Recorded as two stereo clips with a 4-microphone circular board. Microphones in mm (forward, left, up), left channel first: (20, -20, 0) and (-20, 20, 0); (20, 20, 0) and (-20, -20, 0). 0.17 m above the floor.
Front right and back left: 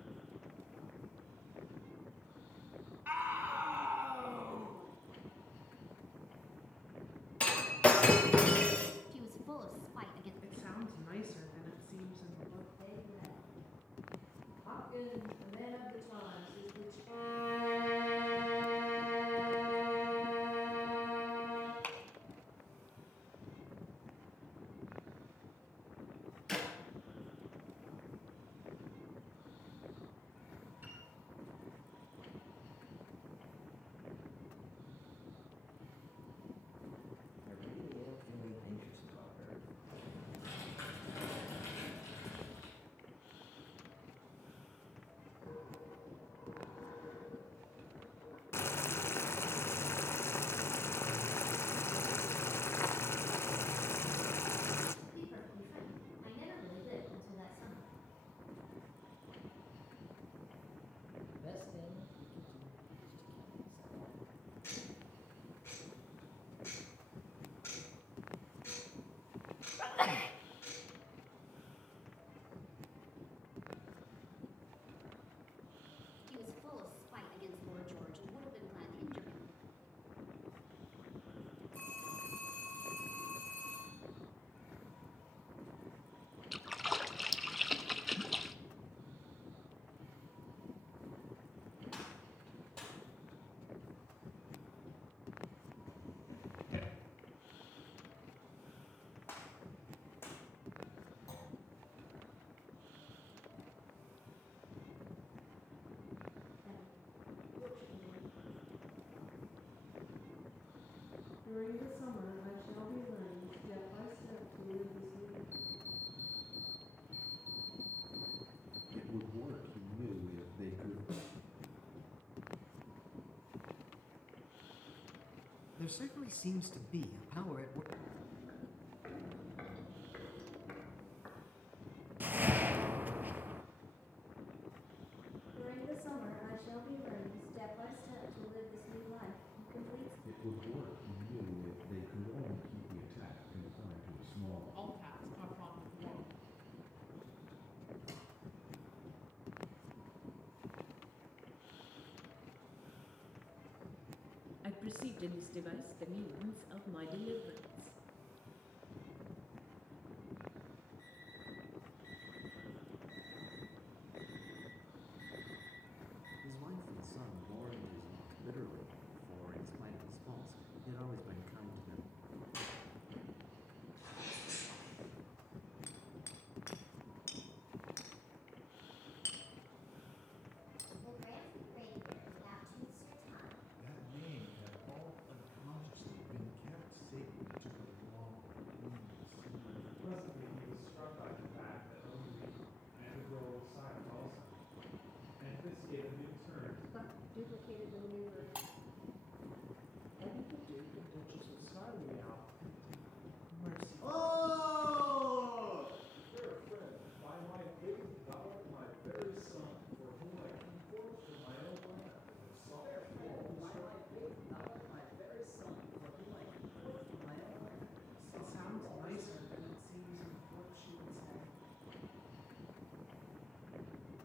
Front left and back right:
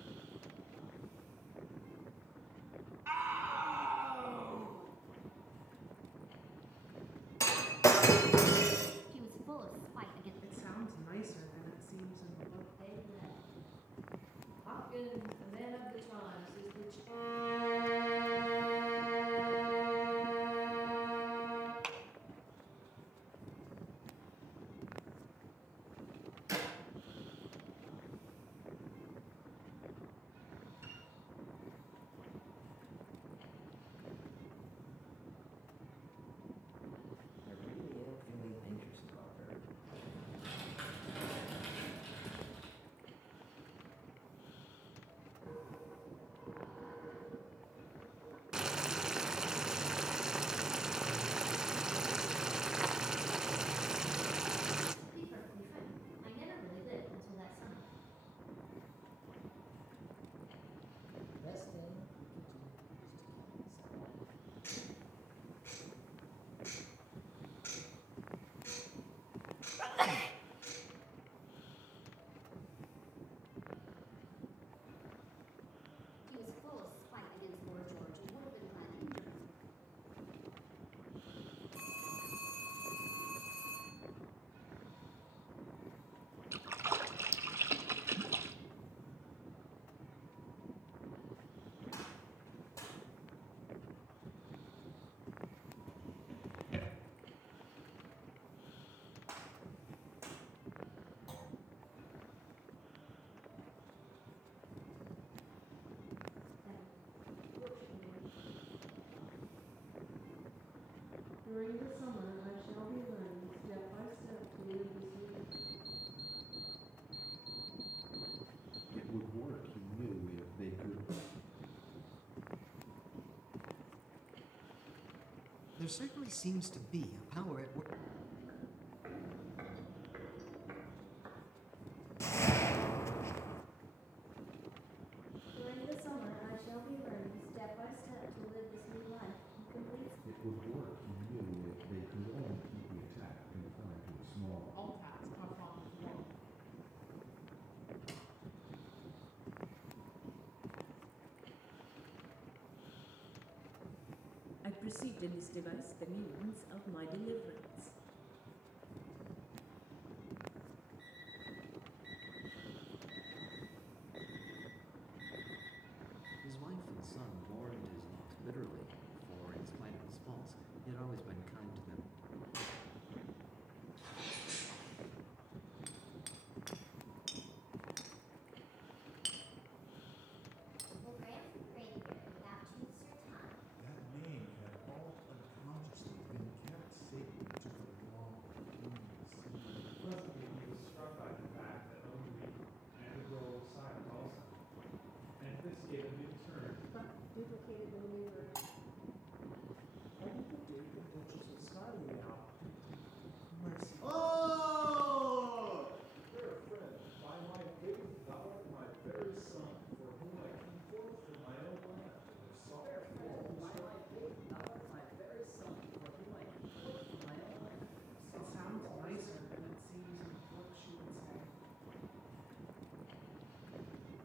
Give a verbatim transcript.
He was full of spite against it. Sounds nicer than it seems in the book. Hopkins, the man of the times, is the During the summer, I shall be learning step by step to live this way. It would work, he knew, if they could. There certainly seems to be a power at work. During the summer, I shall be learning step by step to live this new life. Complete. It would work, he knew, if they could only keep the attack confined to a small. All paths are profitable. I perceived in this device the means of my deliverance. His wife and son warned his not literally, for in spite of his faults, he had always been kind to them. That name had all unconsciously been kept sacred to the long communities. Presently, he was struck by the fact that only and the role of silence also. And this gave a new turn. Duplicated the maneuver. What did you do? The Duchess was smiling now. Mercy. Oh! You're a friend. By my faith, thou art my very son, for whom I came forth from my own land. Therefore, by my faith, thou art my very son, for whom I came forth from my own land. It sounds nicer than it seems in what she would say.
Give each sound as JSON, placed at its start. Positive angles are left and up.
{"t": 3.0, "sound": "a scream", "azimuth_deg": -170, "distance_m": 3.0}
{"t": 7.4, "sound": "breaking glass", "azimuth_deg": 20, "distance_m": 2.0}
{"t": 9.1, "sound": "a woman speaking", "azimuth_deg": -145, "distance_m": 1.1}
{"t": 10.4, "sound": "a woman speaking", "azimuth_deg": 20, "distance_m": 2.0}
{"t": 12.8, "sound": "a woman speaking", "azimuth_deg": -45, "distance_m": 4.0}
{"t": 17.1, "sound": "a violin", "azimuth_deg": 0, "distance_m": 3.0}
{"t": 21.8, "sound": "a clap", "azimuth_deg": -70, "distance_m": 1.4}
{"t": 26.5, "sound": "a clap", "azimuth_deg": -125, "distance_m": 2.5}
{"t": 30.8, "sound": "a piano", "azimuth_deg": -170, "distance_m": 7.0}
{"t": 37.5, "sound": "a man speaking", "azimuth_deg": -10, "distance_m": 4.0}
{"t": 39.8, "sound": "typing on a keyboard", "azimuth_deg": -50, "distance_m": 9.0}
{"t": 45.5, "sound": "a dropped coin", "azimuth_deg": -50, "distance_m": 2.0}
{"t": 48.5, "sound": "boiling", "azimuth_deg": -60, "distance_m": 0.5}
{"t": 55.0, "sound": "a woman speaking", "azimuth_deg": -90, "distance_m": 9.0}
{"t": 61.3, "sound": "a man speaking", "azimuth_deg": 20, "distance_m": 4.0}
{"t": 64.6, "sound": "ticking", "azimuth_deg": -5, "distance_m": 7.0}
{"t": 69.8, "sound": "a sneeze", "azimuth_deg": -45, "distance_m": 1.1}
{"t": 76.3, "sound": "a woman speaking", "azimuth_deg": 50, "distance_m": 4.0}
{"t": 81.7, "sound": "a phone ringing", "azimuth_deg": -95, "distance_m": 8.5}
{"t": 86.5, "sound": "a splash", "azimuth_deg": -135, "distance_m": 0.6}
{"t": 91.9, "sound": "a gunshot", "azimuth_deg": 30, "distance_m": 6.0}
{"t": 95.9, "sound": "a drawer", "azimuth_deg": -40, "distance_m": 2.5}
{"t": 99.3, "sound": "a gunshot", "azimuth_deg": -95, "distance_m": 3.0}
{"t": 101.3, "sound": "a clunk", "azimuth_deg": -50, "distance_m": 3.0}
{"t": 106.6, "sound": "a woman speaking", "azimuth_deg": -115, "distance_m": 5.5}
{"t": 111.4, "sound": "a woman speaking", "azimuth_deg": -75, "distance_m": 2.5}
{"t": 115.5, "sound": "an alarm clock", "azimuth_deg": 160, "distance_m": 1.0}
{"t": 118.9, "sound": "a man speaking", "azimuth_deg": 100, "distance_m": 1.8}
{"t": 121.1, "sound": "a snare drum", "azimuth_deg": -110, "distance_m": 5.0}
{"t": 125.8, "sound": "a man speaking", "azimuth_deg": -25, "distance_m": 1.1}
{"t": 127.9, "sound": "footsteps", "azimuth_deg": -95, "distance_m": 3.0}
{"t": 132.2, "sound": "a whoosh", "azimuth_deg": 80, "distance_m": 0.7}
{"t": 135.5, "sound": "a woman speaking", "azimuth_deg": -20, "distance_m": 6.5}
{"t": 140.2, "sound": "a man speaking", "azimuth_deg": -100, "distance_m": 2.5}
{"t": 144.7, "sound": "a woman speaking", "azimuth_deg": 30, "distance_m": 4.0}
{"t": 148.1, "sound": "a snare drum", "azimuth_deg": 130, "distance_m": 2.0}
{"t": 154.6, "sound": "a woman speaking", "azimuth_deg": 75, "distance_m": 2.0}
{"t": 161.0, "sound": "an alarm clock", "azimuth_deg": -65, "distance_m": 7.5}
{"t": 166.4, "sound": "a man speaking", "azimuth_deg": 125, "distance_m": 2.0}
{"t": 172.5, "sound": "a door slam", "azimuth_deg": -5, "distance_m": 6.0}
{"t": 174.0, "sound": "a sneeze", "azimuth_deg": -50, "distance_m": 8.5}
{"t": 175.9, "sound": "hammering", "azimuth_deg": -45, "distance_m": 2.0}
{"t": 181.0, "sound": "a woman speaking", "azimuth_deg": -60, "distance_m": 7.5}
{"t": 183.8, "sound": "a man speaking", "azimuth_deg": 10, "distance_m": 4.5}
{"t": 190.0, "sound": "a man speaking", "azimuth_deg": -35, "distance_m": 7.0}
{"t": 196.9, "sound": "a woman speaking", "azimuth_deg": 25, "distance_m": 6.5}
{"t": 198.6, "sound": "breaking glass", "azimuth_deg": 70, "distance_m": 1.7}
{"t": 200.2, "sound": "a woman speaking", "azimuth_deg": 10, "distance_m": 5.5}
{"t": 204.0, "sound": "a shout", "azimuth_deg": -60, "distance_m": 2.0}
{"t": 206.3, "sound": "a man speaking", "azimuth_deg": -90, "distance_m": 9.5}
{"t": 212.8, "sound": "a man speaking", "azimuth_deg": -20, "distance_m": 8.5}
{"t": 218.3, "sound": "a woman speaking", "azimuth_deg": -80, "distance_m": 7.0}